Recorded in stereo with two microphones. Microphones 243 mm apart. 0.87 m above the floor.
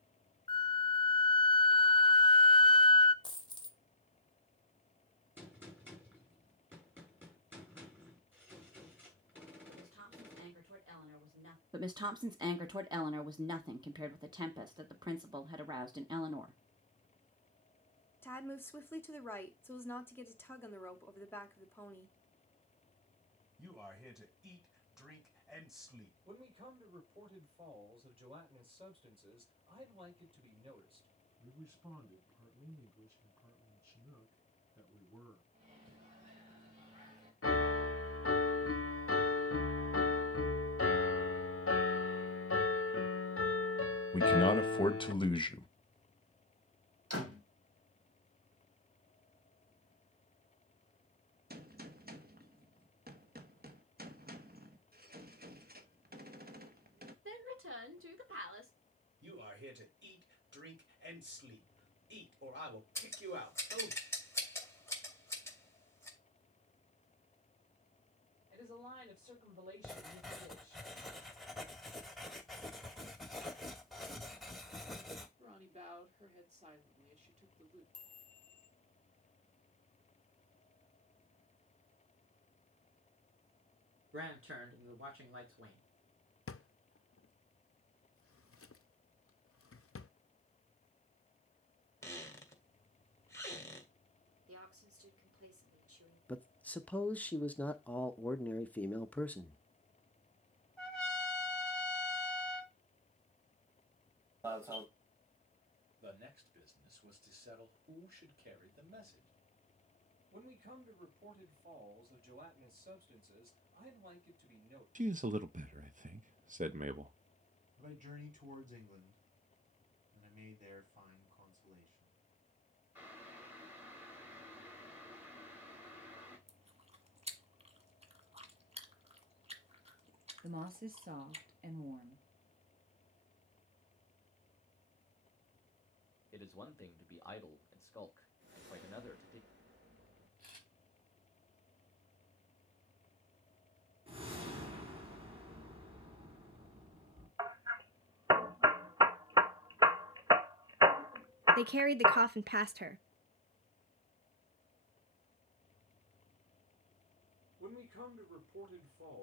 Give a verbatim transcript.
But Miss Thompson's anger toward Eleanor was nothing compared with the tempest that the principal had aroused in Eleanor. Dad moved swiftly to the right so as not to get a tug on the rope over the back of the pony. You are here to eat, drink, and sleep. When we come to reported falls of gelatinous substances, I'd like it to be noticed. We responded, partly in English and partly in Chinook, that we were. We cannot afford to lose you. To the palace. You are here to eat, drink, and sleep. Eat, or I will kick you out. Oh. It is a line of circumvallation in the village. Ronnie bowed her head silently as she took the loop. Graham turned and the watching lights waned. The oxen stood complacently chewing. But suppose she was not all ordinary female person. The next business was to settle who should carry the message. When we come to reported falls of gelatinous substances, I'd like it to be noted. She is a little better, I think, said Mabel. I journeyed towards England, and I may there find consolation. The moss is soft and warm. It is one thing to be idle and skulk, and quite another to take. They carried the coffin past her. When we come to reported falls,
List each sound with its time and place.
0.5 s a flute: 20° left (ahead or behind), 0.6 m
3.2 s a dropped coin: 20° left (ahead or behind), 1.2 m
5.4 s a gunshot: 10° right (ahead or behind), 6 m
9.7 s a woman speaking: 60° right (ahead or behind), 3.5 m
11.7 s a woman speaking: 20° right (ahead or behind), 1.0 m
18.2 s a woman speaking: 10° left (ahead or behind), 1.3 m
23.6 s a man speaking: 5° right (ahead or behind), 6 m
26.2 s a man speaking: 20° right (ahead or behind), 4 m
31.4 s a man speaking: 15° right (ahead or behind), 5 m
35.5 s a microwave: 30° right (ahead or behind), 4 m
37.4 s a piano: 65° left (ahead or behind), 0.7 m
44.1 s a man speaking: 20° left (ahead or behind), 1.0 m
47.1 s a door slam: 80° right, 3 m
51.5 s a gunshot: 40° right (ahead or behind), 1.0 m
57.2 s a woman speaking: 60° right (ahead or behind), 2.5 m
59.2 s a man speaking: 50° right (ahead or behind), 4 m
63.0 s scissors: 10° left (ahead or behind), 1.9 m
68.5 s a woman speaking: 30° right (ahead or behind), 4.5 m
69.8 s writing: centre (ahead or behind), 1.5 m
75.4 s a woman speaking: 30° right (ahead or behind), 2.5 m
77.9 s a chime: 20° right (ahead or behind), 1.6 m
84.1 s a man speaking: 60° right (ahead or behind), 2.5 m
86.5 s a drawer: 65° left (ahead or behind), 0.5 m
92.0 s a squeak: 10° left (ahead or behind), 2 m
94.5 s a woman speaking: 70° right (ahead or behind), 3 m
96.3 s a man speaking: 5° left (ahead or behind), 0.9 m
100.8 s a trumpet: 5° left (ahead or behind), 1.7 m
104.4 s an alarm: 10° right (ahead or behind), 3.5 m
106.0 s a man speaking: 40° right (ahead or behind), 4.5 m
110.3 s a man speaking: 40° right (ahead or behind), 4.5 m
115.0 s a man speaking: 35° right (ahead or behind), 0.6 m
117.8 s a man speaking: 30° right (ahead or behind), 4 m
123.0 s boiling: 10° right (ahead or behind), 2 m
126.5 s chewing: 25° right (ahead or behind), 1.2 m
130.4 s a woman speaking: 35° right (ahead or behind), 1.4 m
136.3 s a man speaking: 10° left (ahead or behind), 1.5 m
138.4 s a whoosh: 50° right (ahead or behind), 3.5 m
140.4 s a camera shutter: 35° right (ahead or behind), 4 m
144.1 s a whoosh: 20° right (ahead or behind), 2.0 m
147.4 s hammering: 15° right (ahead or behind), 0.6 m
151.6 s a woman speaking: 45° right (ahead or behind), 0.6 m
157.6 s a man speaking: 70° right (ahead or behind), 3 m